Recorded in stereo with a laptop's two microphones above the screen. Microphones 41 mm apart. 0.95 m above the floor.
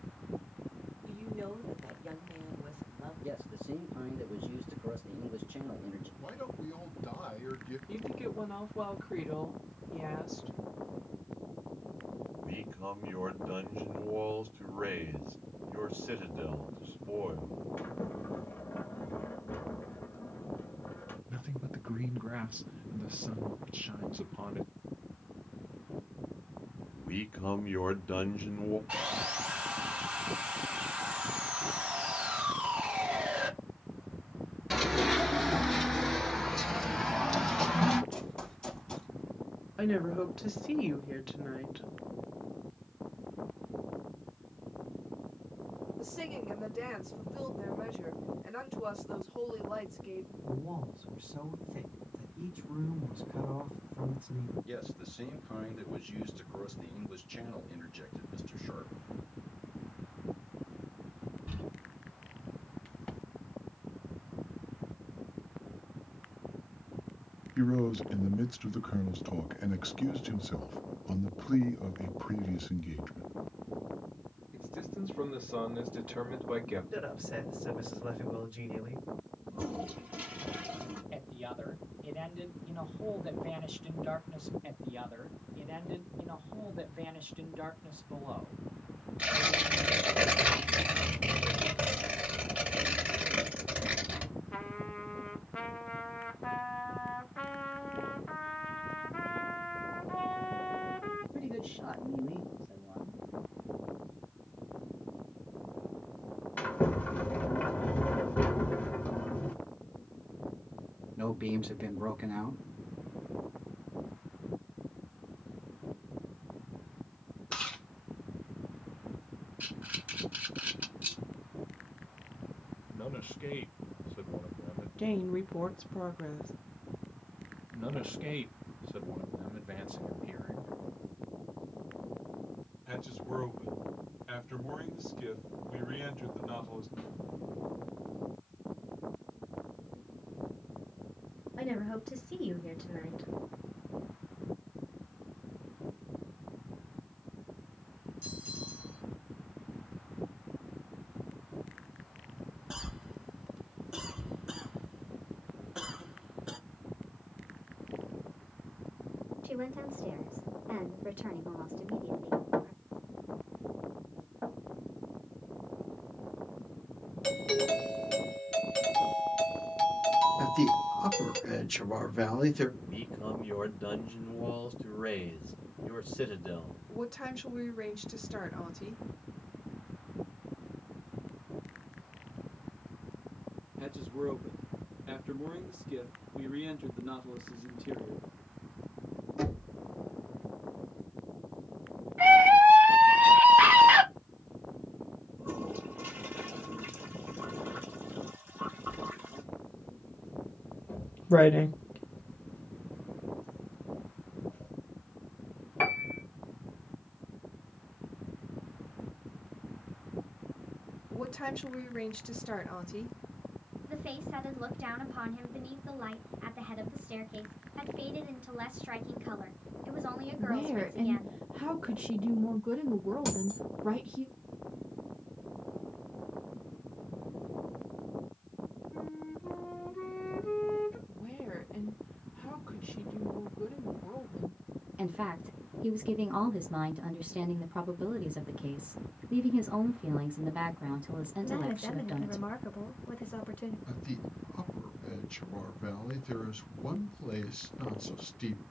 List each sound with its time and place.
1.1 s a woman speaking: 45° right (ahead or behind), 1.6 m
3.2 s a man speaking: 60° right (ahead or behind), 0.8 m
6.2 s a man speaking: 40° left (ahead or behind), 0.7 m
7.9 s a woman speaking: centre (ahead or behind), 0.8 m
12.3 s a man speaking: 75° right (ahead or behind), 1.1 m
17.8 s a sliding door: 70° left (ahead or behind), 0.5 m
21.3 s a man speaking: 35° right (ahead or behind), 0.6 m
26.9 s a man speaking: 45° left (ahead or behind), 0.6 m
28.9 s sawing: 35° right (ahead or behind), 1.0 m
34.7 s running footsteps: centre (ahead or behind), 1.0 m; by 38.0 s 10° left (ahead or behind), 1.7 m
38.1 s running footsteps: 20° left (ahead or behind), 1.4 m
39.8 s a woman speaking: 10° right (ahead or behind), 0.8 m
46.0 s a woman speaking: centre (ahead or behind), 0.9 m
50.5 s a man speaking: 40° right (ahead or behind), 1.8 m
54.7 s a man speaking: 10° left (ahead or behind), 1.3 m
61.5 s crumpling: 40° right (ahead or behind), 1.3 m
62.9 s a crack: 25° left (ahead or behind), 1.0 m
67.6 s a man speaking: centre (ahead or behind), 0.7 m
74.5 s a man speaking: 40° right (ahead or behind), 1.3 m
76.9 s a man speaking: 30° right (ahead or behind), 1.7 m
79.5 s a toilet flushing: 50° right (ahead or behind), 1.4 m
81.1 s a man speaking: 10° right (ahead or behind), 1.2 m
84.6 s a man speaking: 45° right (ahead or behind), 1.1 m
89.2 s tearing paper: 35° right (ahead or behind), 1.6 m
94.5 s a trumpet: 20° left (ahead or behind), 0.7 m
101.3 s a man speaking: 25° right (ahead or behind), 0.9 m
106.6 s a sliding door: 45° left (ahead or behind), 0.8 m
111.2 s a man speaking: 35° right (ahead or behind), 1.0 m
117.5 s chewing: 25° left (ahead or behind), 1.0 m
119.6 s breathing: 50° right (ahead or behind), 1.4 m
122.9 s a man speaking: 45° left (ahead or behind), 0.6 m
125.0 s a woman speaking: 25° left (ahead or behind), 0.5 m
127.7 s a man speaking: 30° right (ahead or behind), 0.7 m
132.9 s a man speaking: 10° left (ahead or behind), 1.4 m
137.0 s a snare drum: 25° left (ahead or behind), 1.2 m
141.6 s a woman speaking: 25° left (ahead or behind), 1.1 m
148.2 s a bell: 30° right (ahead or behind), 1.7 m
152.7 s a cough: 20° right (ahead or behind), 0.6 m
159.4 s a woman speaking: 55° right (ahead or behind), 1.2 m
161.7 s knocking: 50° right (ahead or behind), 1.6 m
167.2 s a doorbell: 20° left (ahead or behind), 1.2 m
170.4 s a man speaking: 10° left (ahead or behind), 0.8 m
172.8 s a man speaking: 40° left (ahead or behind), 0.7 m
176.9 s a woman speaking: 10° left (ahead or behind), 0.6 m
183.8 s a man speaking: 30° right (ahead or behind), 1.1 m
189.4 s knocking: 5° right (ahead or behind), 1.0 m
192.2 s a scream: 60° right (ahead or behind), 1.2 m
195.4 s a toilet flushing: 75° right (ahead or behind), 1.1 m
198.9 s writing: 50° left (ahead or behind), 0.6 m
205.8 s a piano: 60° left (ahead or behind), 0.7 m
211.1 s a woman speaking: 25° left (ahead or behind), 0.5 m
213.9 s a woman speaking: 45° right (ahead or behind), 1.1 m
220.4 s a woman speaking: 30° right (ahead or behind), 0.6 m
223.2 s a dropped coin: centre (ahead or behind), 1.1 m
228.9 s a flute: 20° left (ahead or behind), 0.6 m
231.1 s a woman speaking: 35° left (ahead or behind), 0.8 m
235.0 s a woman speaking: 35° right (ahead or behind), 0.8 m
241.4 s a woman speaking: 45° left (ahead or behind), 0.6 m
243.9 s a man speaking: 15° left (ahead or behind), 1.1 m